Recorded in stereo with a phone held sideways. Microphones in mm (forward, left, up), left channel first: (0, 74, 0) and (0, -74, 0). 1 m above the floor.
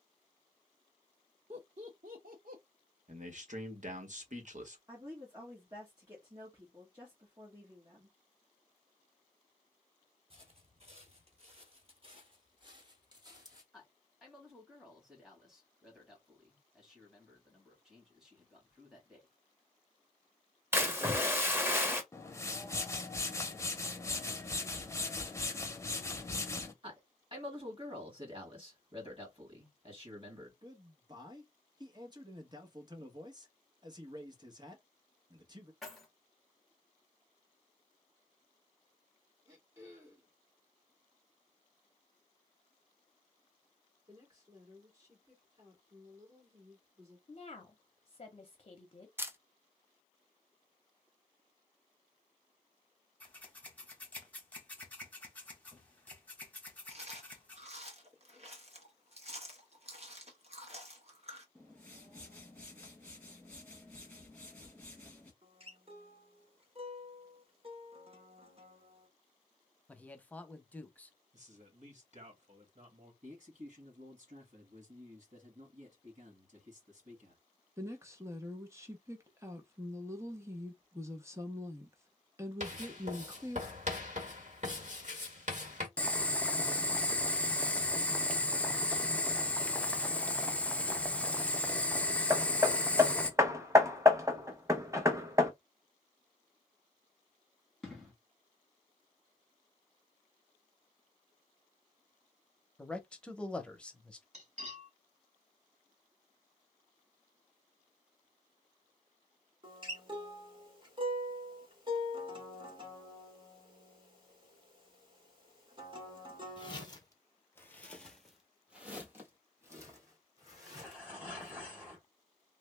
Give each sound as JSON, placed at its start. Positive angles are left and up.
{"t": 1.5, "sound": "laughter", "side_deg": -45, "distance_m": 0.7}
{"t": 3.1, "sound": "a man speaking", "side_deg": -55, "distance_m": 1.1}
{"t": 4.9, "sound": "a woman speaking", "side_deg": -25, "distance_m": 1.4}
{"t": 10.3, "sound": "footsteps", "side_deg": -40, "distance_m": 1.4}
{"t": 13.7, "sound": "a man speaking", "side_deg": -5, "distance_m": 2.0}
{"t": 20.7, "sound": "a splash", "side_deg": -15, "distance_m": 0.7}
{"t": 22.1, "sound": "a whoosh", "side_deg": 20, "distance_m": 0.6}
{"t": 26.8, "sound": "a man speaking", "side_deg": -35, "distance_m": 2.0}
{"t": 30.6, "sound": "a man speaking", "side_deg": -30, "distance_m": 1.0}
{"t": 35.8, "sound": "keys jangling", "side_deg": 0, "distance_m": 1.1}
{"t": 39.5, "sound": "throat clearing", "side_deg": -20, "distance_m": 1.9}
{"t": 44.1, "sound": "a woman speaking", "side_deg": -25, "distance_m": 2.0}
{"t": 47.3, "sound": "a woman speaking", "side_deg": 40, "distance_m": 0.8}
{"t": 49.2, "sound": "a camera shutter", "side_deg": -15, "distance_m": 0.5}
{"t": 53.2, "sound": "scissors", "side_deg": 10, "distance_m": 1.3}
{"t": 56.9, "sound": "chewing", "side_deg": -45, "distance_m": 0.9}
{"t": 61.5, "sound": "a whoosh", "side_deg": 10, "distance_m": 2.0}
{"t": 65.4, "sound": "a guitar", "side_deg": -40, "distance_m": 0.7}
{"t": 69.9, "sound": "a man speaking", "side_deg": 10, "distance_m": 0.6}
{"t": 71.3, "sound": "a man speaking", "side_deg": -50, "distance_m": 1.4}
{"t": 73.2, "sound": "a man speaking", "side_deg": -50, "distance_m": 1.7}
{"t": 77.8, "sound": "a woman speaking", "side_deg": -20, "distance_m": 0.6}
{"t": 82.6, "sound": "writing", "side_deg": -55, "distance_m": 1.2}
{"t": 86.0, "sound": "boiling", "side_deg": 10, "distance_m": 0.6}
{"t": 92.3, "sound": "hammering", "side_deg": -20, "distance_m": 0.8}
{"t": 97.8, "sound": "an explosion", "side_deg": 0, "distance_m": 2.0}
{"t": 102.8, "sound": "a man speaking", "side_deg": 5, "distance_m": 0.7}
{"t": 104.3, "sound": "cutlery clinking", "side_deg": -50, "distance_m": 1.6}
{"t": 109.6, "sound": "a guitar", "side_deg": -35, "distance_m": 1.5}
{"t": 116.6, "sound": "footsteps", "side_deg": 35, "distance_m": 1.2}
{"t": 120.5, "sound": "tearing paper", "side_deg": -10, "distance_m": 2.0}